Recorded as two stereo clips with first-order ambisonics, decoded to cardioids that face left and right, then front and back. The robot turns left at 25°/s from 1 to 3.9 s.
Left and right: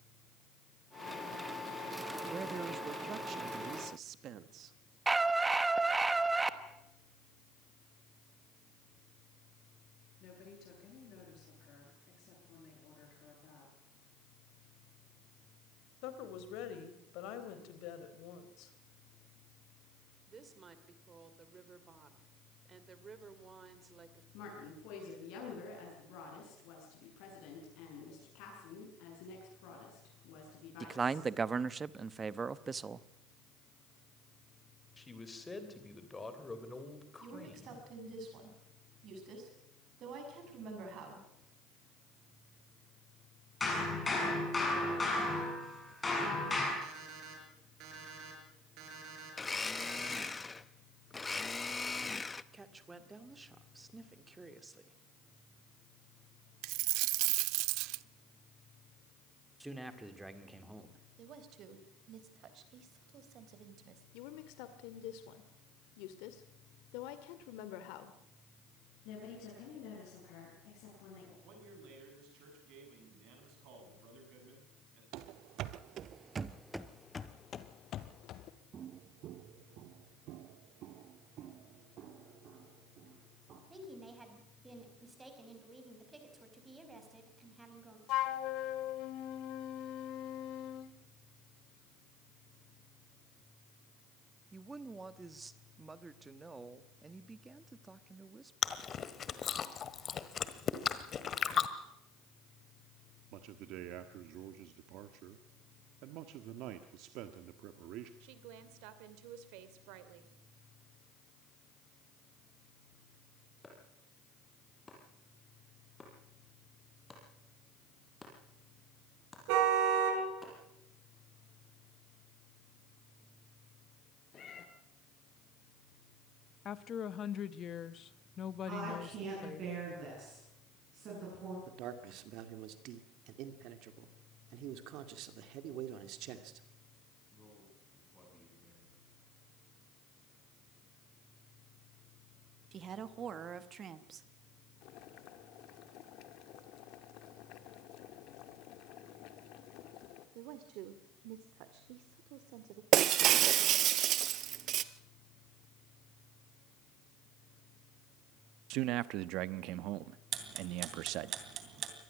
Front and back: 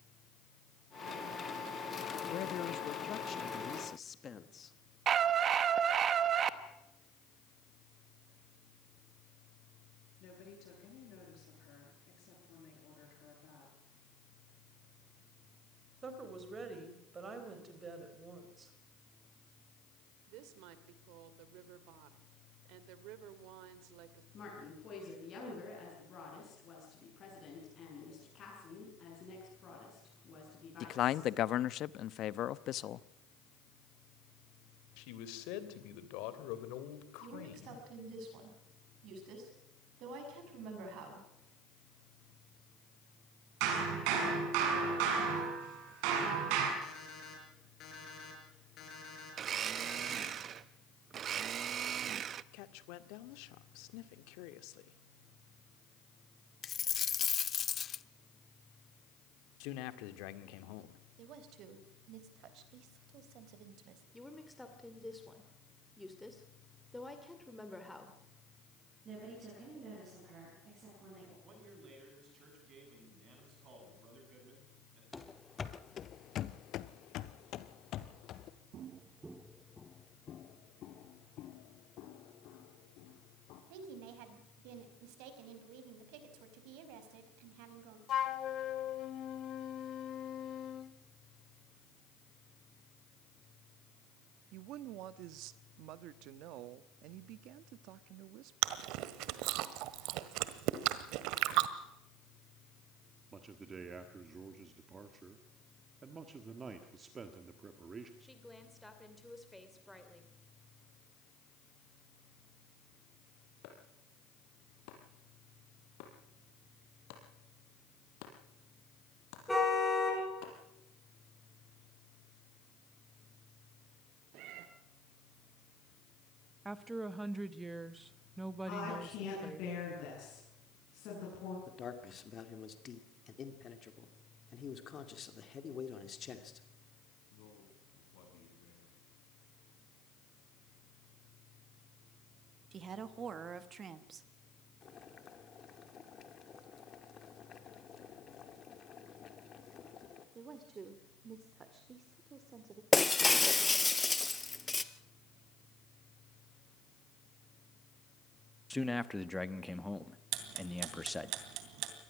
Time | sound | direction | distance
2.3 | a man speaking | 20° right | 1.2 m
5.1 | a scream | 160° right | 1.1 m
10.2 | a woman speaking | 45° left | 9 m
16.0 | a woman speaking | 115° left | 3.5 m
20.3 | a woman speaking | 160° right | 2 m
24.3 | a woman speaking | 65° left | 7 m
30.8 | a man speaking | 25° right | 0.6 m
35.0 | a man speaking | 10° left | 3 m
37.2 | a woman speaking | 140° right | 7 m
43.6 | hammering | 165° left | 7 m
46.8 | an alarm clock | 55° right | 7 m
49.4 | a blender | 160° left | 0.6 m
52.5 | a woman speaking | 10° right | 1.7 m
56.6 | a dropped coin | 65° right | 0.6 m
59.6 | a man speaking | 5° right | 2.0 m
61.2 | a woman speaking | 140° right | 3 m
64.1 | a woman speaking | 90° left | 2.0 m
69.0 | a woman speaking | 120° left | 8.5 m
71.4 | a man speaking | 125° right | 7.5 m
75.1 | running footsteps | 80° right | 1.3 m
78.7 | footsteps | 145° right | 1.1 m
83.7 | a woman speaking | 170° right | 4.5 m
88.1 | a flute | 55° left | 1.3 m
94.5 | a woman speaking | 165° right | 1.0 m
98.6 | chewing | 155° left | 1.3 m
103.3 | a man speaking | 115° right | 1.3 m
108.2 | a woman speaking | 90° right | 2.5 m
113.6 | chopping | 10° left | 4.5 m
119.5 | a car horn | 90° right | 7 m
124.3 | a cat meowing | 150° left | 2.0 m
126.7 | a woman speaking | 110° left | 0.9 m
128.7 | a woman speaking | 40° right | 9.5 m
131.7 | a man speaking | 65° right | 2.5 m
137.3 | a man speaking | 10° left | 7.5 m
142.7 | a woman speaking | 135° right | 1.3 m
144.8 | boiling | 65° left | 1.8 m
150.3 | a woman speaking | 115° right | 1.7 m
152.9 | breaking glass | 80° right | 0.9 m
158.7 | a man speaking | 85° right | 0.9 m
160.3 | ticking | 145° right | 3 m